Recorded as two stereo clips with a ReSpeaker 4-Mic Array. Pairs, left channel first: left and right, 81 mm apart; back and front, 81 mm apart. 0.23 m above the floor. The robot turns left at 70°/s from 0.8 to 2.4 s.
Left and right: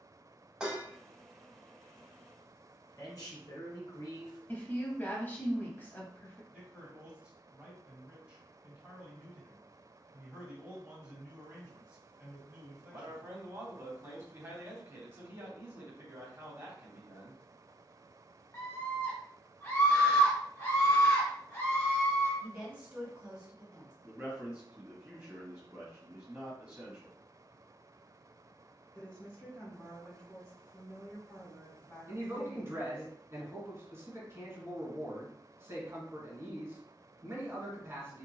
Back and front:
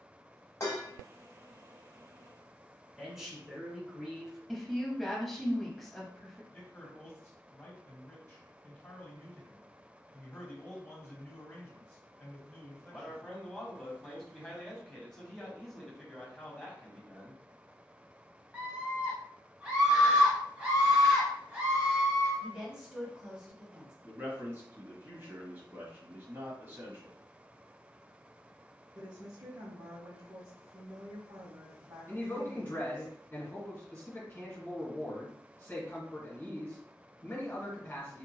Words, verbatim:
Then she bitterly grieved. A few ravishing weeks of perfect. Nick heard both Wright and Rich entirely new to him, and he heard the old ones in new arrangements and with new inflection. But our friend Lualaba claims to be highly educated, so he ought easily to figure out how that can be done. He then stood close to the fence. The reference to the future in this question is not essential. But as Mister Dunbar went towards the familiar parlor at the back. In evoking dread and hope of specific tangible reward, say comfort and ease, many other capacities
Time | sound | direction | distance
0.6 | dishes clattering | 170° right | 0.8 m
3.0 | a man speaking | 80° left | 1.2 m
4.5 | a woman speaking | 95° left | 1.0 m
6.5 | a man speaking | 135° right | 1.6 m
12.9 | a man speaking | 100° right | 1.3 m
18.5 | a scream | 60° left | 1.1 m
22.4 | a woman speaking | 65° right | 1.3 m
24.0 | a man speaking | 30° right | 1.8 m
28.9 | a woman speaking | 20° left | 1.8 m
32.1 | a man speaking | 130° right | 1.8 m